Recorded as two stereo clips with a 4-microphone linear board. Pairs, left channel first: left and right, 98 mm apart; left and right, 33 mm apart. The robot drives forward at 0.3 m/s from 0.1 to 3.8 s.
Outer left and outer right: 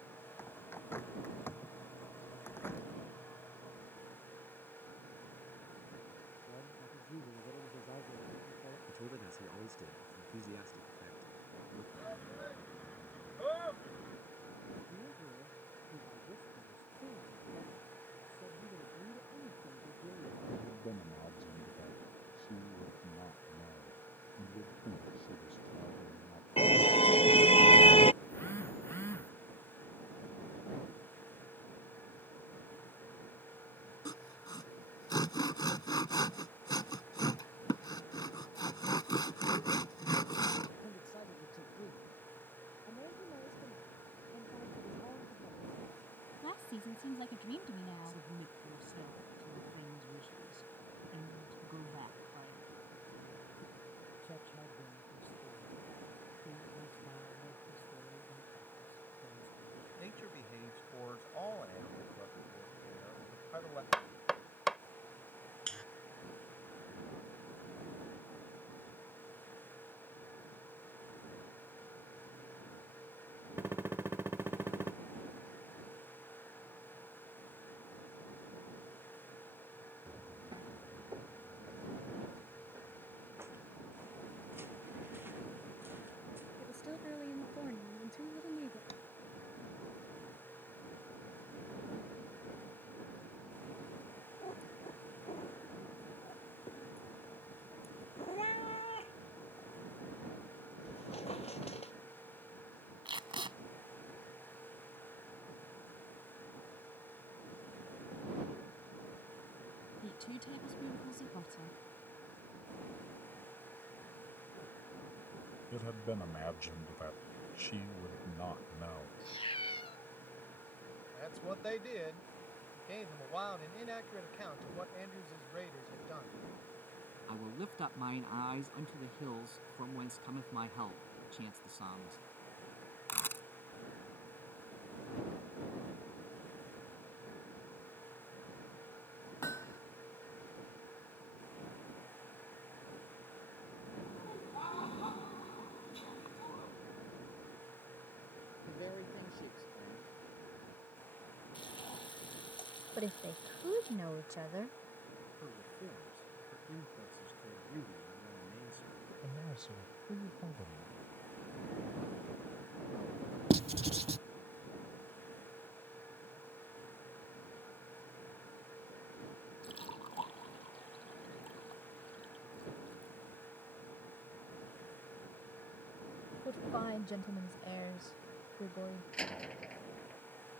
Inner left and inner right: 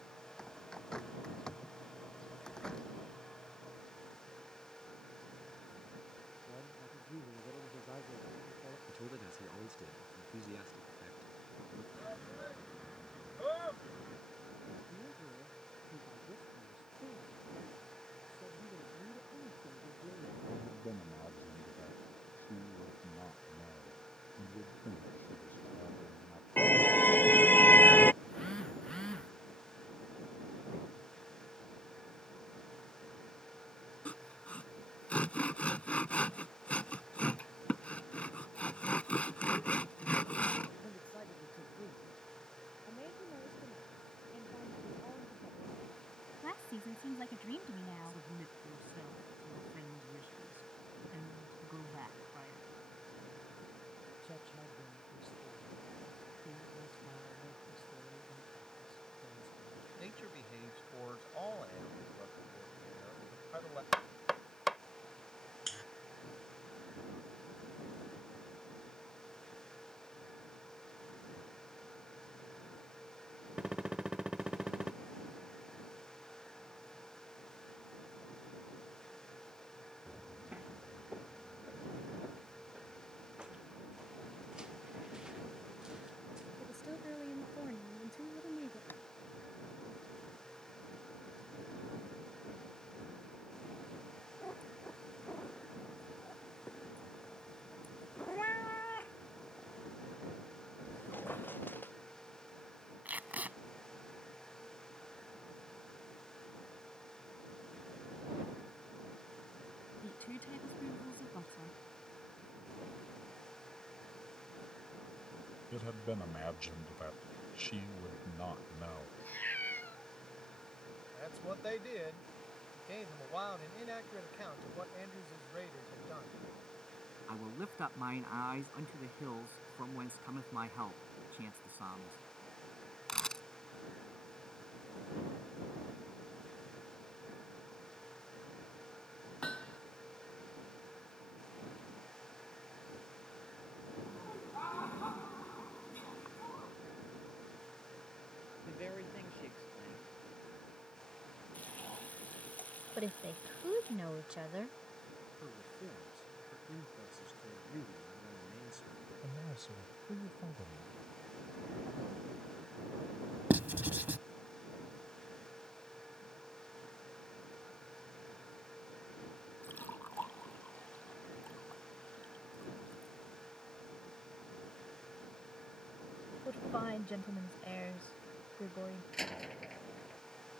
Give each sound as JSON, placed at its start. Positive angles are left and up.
{"t": 0.4, "sound": "a bird", "side_deg": 20}
{"t": 6.5, "sound": "a man speaking", "side_deg": 80}
{"t": 8.9, "sound": "a man speaking", "side_deg": -25}
{"t": 11.9, "sound": "a shout", "side_deg": 10}
{"t": 14.9, "sound": "a man speaking", "side_deg": -25}
{"t": 20.5, "sound": "a man speaking", "side_deg": 70}
{"t": 26.6, "sound": "a car horn", "side_deg": 75}
{"t": 28.2, "sound": "a phone buzzing", "side_deg": 20}
{"t": 34.0, "sound": "sawing", "side_deg": 40}
{"t": 40.8, "sound": "a man speaking", "side_deg": 45}
{"t": 42.9, "sound": "a woman speaking", "side_deg": 35}
{"t": 46.4, "sound": "a woman speaking", "side_deg": 55}
{"t": 48.0, "sound": "a woman speaking", "side_deg": -65}
{"t": 54.2, "sound": "a man speaking", "side_deg": 15}
{"t": 60.0, "sound": "a man speaking", "side_deg": 25}
{"t": 63.9, "sound": "knocking", "side_deg": 5}
{"t": 65.7, "sound": "a buzzer", "side_deg": 5}
{"t": 73.6, "sound": "a gunshot", "side_deg": -25}
{"t": 80.1, "sound": "footsteps", "side_deg": -55}
{"t": 86.6, "sound": "a woman speaking", "side_deg": 5}
{"t": 88.9, "sound": "tapping", "side_deg": 85}
{"t": 94.4, "sound": "a cat meowing", "side_deg": 70}
{"t": 100.8, "sound": "a squeak", "side_deg": 90}
{"t": 103.0, "sound": "tape being pulled", "side_deg": -55}
{"t": 110.0, "sound": "a woman speaking", "side_deg": 60}
{"t": 115.7, "sound": "a man speaking", "side_deg": 25}
{"t": 119.2, "sound": "a cat meowing", "side_deg": 65}
{"t": 121.1, "sound": "a man speaking", "side_deg": 5}
{"t": 127.3, "sound": "a man speaking", "side_deg": -70}
{"t": 133.1, "sound": "a camera shutter", "side_deg": 20}
{"t": 139.4, "sound": "hammering", "side_deg": 30}
{"t": 144.1, "sound": "laughter", "side_deg": 75}
{"t": 148.7, "sound": "a woman speaking", "side_deg": 40}
{"t": 151.5, "sound": "frying", "side_deg": 55}
{"t": 153.0, "sound": "a woman speaking", "side_deg": -30}
{"t": 155.4, "sound": "a man speaking", "side_deg": -15}
{"t": 159.2, "sound": "a man speaking", "side_deg": -10}
{"t": 163.5, "sound": "writing", "side_deg": -75}
{"t": 169.6, "sound": "a splash", "side_deg": 70}
{"t": 176.4, "sound": "a woman speaking", "side_deg": 45}
{"t": 179.1, "sound": "a door slam", "side_deg": 10}